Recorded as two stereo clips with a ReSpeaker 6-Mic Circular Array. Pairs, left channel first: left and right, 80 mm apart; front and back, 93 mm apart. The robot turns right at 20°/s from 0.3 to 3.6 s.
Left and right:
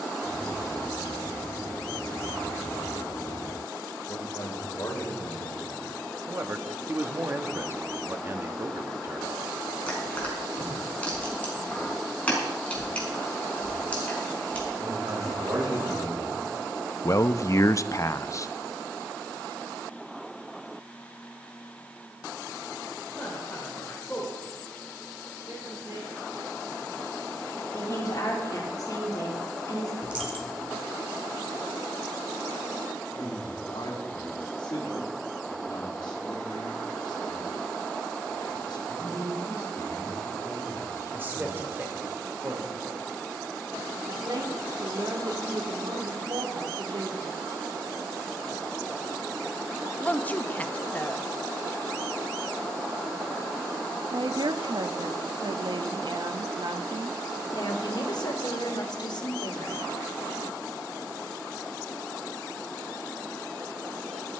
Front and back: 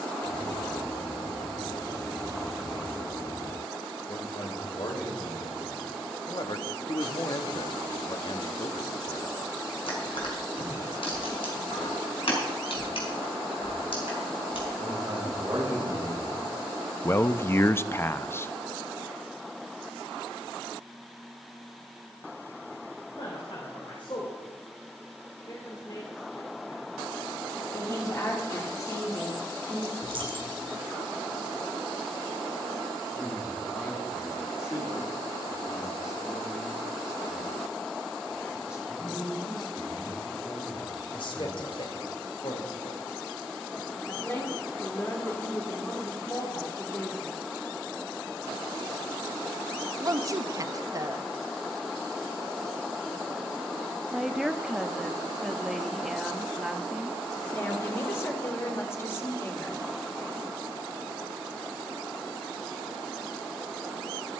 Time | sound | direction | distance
4.1 | a man speaking | 35° left | 3 m
6.3 | a man speaking | 30° right | 1.0 m
9.9 | crushing | 15° left | 4 m
14.8 | a man speaking | 115° right | 4.5 m
17.0 | a man speaking | 55° left | 0.5 m
23.1 | a man speaking | 20° left | 3 m
25.5 | a woman speaking | 45° right | 2 m
27.7 | a woman speaking | 50° left | 2.5 m
30.0 | a dropped coin | 160° right | 2 m
33.1 | a man speaking | 60° left | 2 m
38.9 | a man speaking | 40° left | 5 m
41.1 | a man speaking | 25° right | 3 m
44.1 | a woman speaking | 65° right | 1.8 m
50.0 | a woman speaking | 150° left | 0.6 m
54.1 | a woman speaking | 95° right | 0.8 m
57.5 | a woman speaking | 60° left | 2 m